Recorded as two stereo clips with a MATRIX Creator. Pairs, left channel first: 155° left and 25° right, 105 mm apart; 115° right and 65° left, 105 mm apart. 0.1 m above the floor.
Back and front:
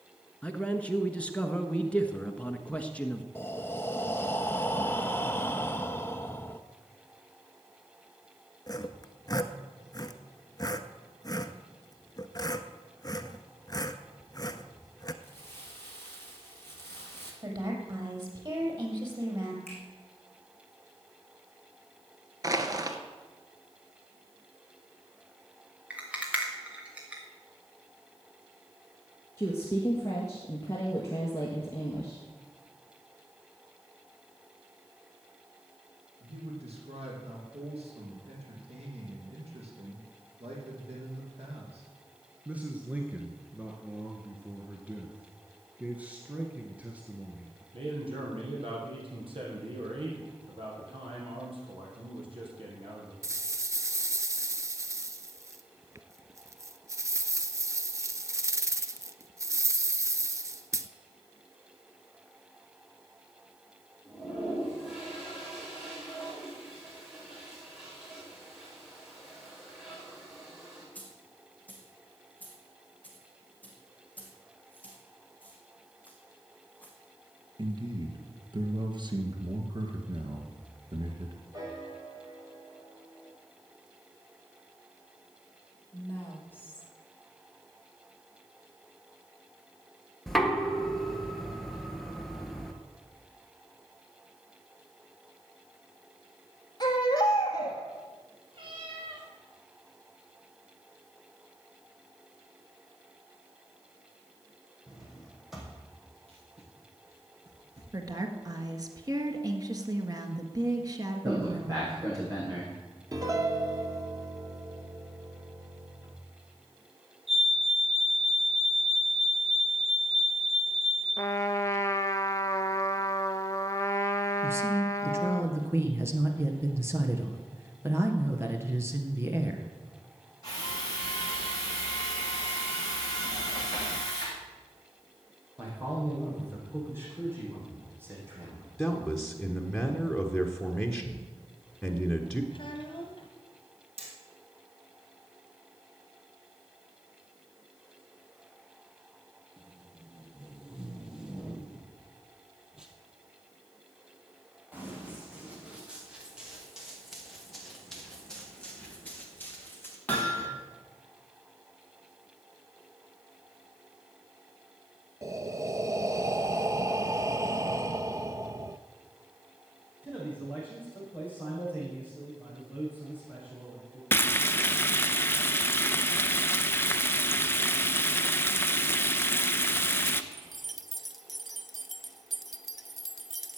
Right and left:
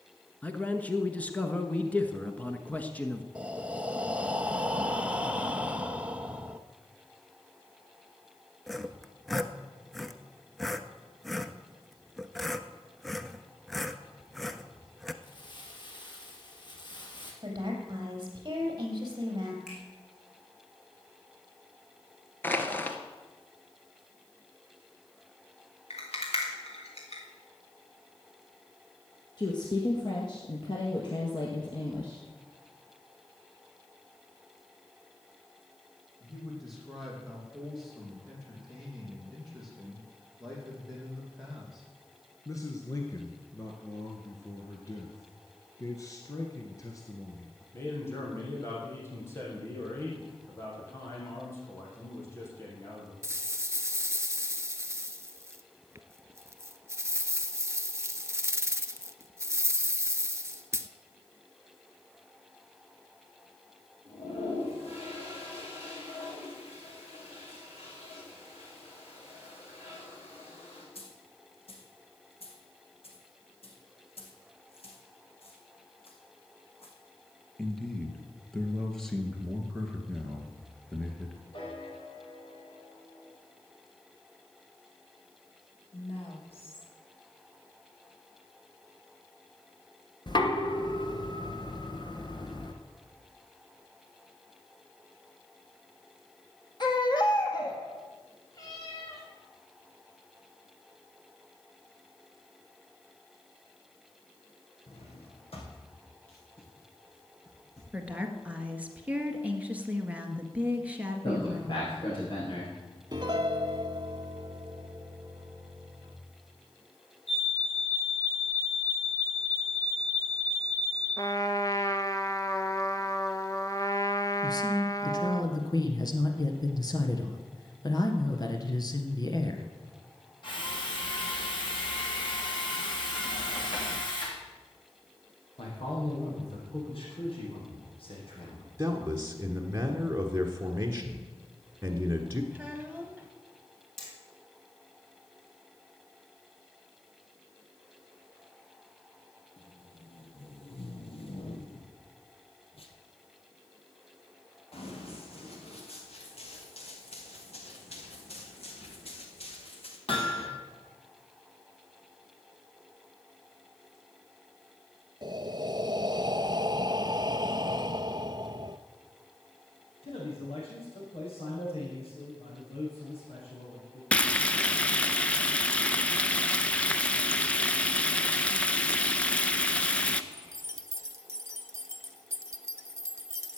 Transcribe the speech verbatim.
I grant you we discover we differ upon a question of... Her dark eyes peered anxiously around. She would speak in French, and Cuddy would translate into English. He would describe how wholesome, entertaining, and interesting life had been in the past. Missus Lincoln, not long before her death, gave striking testimony. Made in Germany about eighteen seventy or eighty, about the time arms collecting was just getting out of the... Indeed, their love seemed more perfect now than it had. Mouse. Her dark eyes peered anxiously around the big, shadowy room. Don't look back, go to Ventnor. You see, the trial of the Queen has not yet been decided on, but I know that it is in the air. By following up with the Popish clergyman, said Trent. Doubtless in the manner of their formation, and in a due... These elections took place simultaneously by the votes of the special elected.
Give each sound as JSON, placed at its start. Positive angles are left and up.
{"t": 0.4, "sound": "a man speaking", "azimuth_deg": -155, "distance_m": 1.1}
{"t": 3.4, "sound": "breathing", "azimuth_deg": 125, "distance_m": 0.7}
{"t": 8.7, "sound": "sawing", "azimuth_deg": 155, "distance_m": 0.8}
{"t": 15.2, "sound": "crumpling", "azimuth_deg": -140, "distance_m": 3.0}
{"t": 17.4, "sound": "a woman speaking", "azimuth_deg": 20, "distance_m": 3.5}
{"t": 19.7, "sound": "a finger snap", "azimuth_deg": -20, "distance_m": 5.5}
{"t": 22.4, "sound": "crushing", "azimuth_deg": -55, "distance_m": 1.2}
{"t": 25.9, "sound": "a rattle", "azimuth_deg": -100, "distance_m": 2.5}
{"t": 29.4, "sound": "a woman speaking", "azimuth_deg": -145, "distance_m": 1.9}
{"t": 36.2, "sound": "a man speaking", "azimuth_deg": -20, "distance_m": 4.5}
{"t": 42.5, "sound": "a man speaking", "azimuth_deg": -90, "distance_m": 1.4}
{"t": 47.7, "sound": "a man speaking", "azimuth_deg": -50, "distance_m": 4.5}
{"t": 53.2, "sound": "a rattle", "azimuth_deg": 20, "distance_m": 0.6}
{"t": 64.0, "sound": "a toilet flushing", "azimuth_deg": -110, "distance_m": 8.0}
{"t": 71.0, "sound": "a dropped coin", "azimuth_deg": -130, "distance_m": 3.0}
{"t": 77.6, "sound": "a man speaking", "azimuth_deg": -30, "distance_m": 2.5}
{"t": 81.5, "sound": "a piano", "azimuth_deg": -80, "distance_m": 5.0}
{"t": 85.9, "sound": "a woman speaking", "azimuth_deg": -130, "distance_m": 5.5}
{"t": 90.3, "sound": "knocking", "azimuth_deg": -115, "distance_m": 1.5}
{"t": 96.8, "sound": "a baby crying", "azimuth_deg": -155, "distance_m": 2.0}
{"t": 98.5, "sound": "a cat meowing", "azimuth_deg": -60, "distance_m": 3.5}
{"t": 104.9, "sound": "a drawer", "azimuth_deg": -110, "distance_m": 3.5}
{"t": 106.3, "sound": "tape being pulled", "azimuth_deg": -35, "distance_m": 8.0}
{"t": 107.9, "sound": "a woman speaking", "azimuth_deg": 0, "distance_m": 1.7}
{"t": 111.2, "sound": "a man speaking", "azimuth_deg": -80, "distance_m": 6.5}
{"t": 113.1, "sound": "a piano", "azimuth_deg": 25, "distance_m": 1.5}
{"t": 117.3, "sound": "a fire alarm", "azimuth_deg": -115, "distance_m": 7.5}
{"t": 121.2, "sound": "a trumpet", "azimuth_deg": -155, "distance_m": 0.9}
{"t": 124.4, "sound": "a woman speaking", "azimuth_deg": -80, "distance_m": 1.7}
{"t": 130.4, "sound": "a drill", "azimuth_deg": -150, "distance_m": 3.0}
{"t": 135.6, "sound": "a man speaking", "azimuth_deg": -90, "distance_m": 5.5}
{"t": 138.8, "sound": "a man speaking", "azimuth_deg": 80, "distance_m": 1.4}
{"t": 142.5, "sound": "a child speaking", "azimuth_deg": 145, "distance_m": 1.5}
{"t": 144.0, "sound": "hammering", "azimuth_deg": -25, "distance_m": 4.0}
{"t": 149.6, "sound": "tape being pulled", "azimuth_deg": -105, "distance_m": 1.5}
{"t": 154.7, "sound": "running footsteps", "azimuth_deg": -95, "distance_m": 5.0}
{"t": 160.1, "sound": "hammering", "azimuth_deg": -130, "distance_m": 3.5}
{"t": 165.2, "sound": "breathing", "azimuth_deg": 30, "distance_m": 0.6}
{"t": 170.0, "sound": "a man speaking", "azimuth_deg": -95, "distance_m": 6.5}
{"t": 174.1, "sound": "frying", "azimuth_deg": -175, "distance_m": 0.6}
{"t": 180.3, "sound": "keys jangling", "azimuth_deg": 70, "distance_m": 0.9}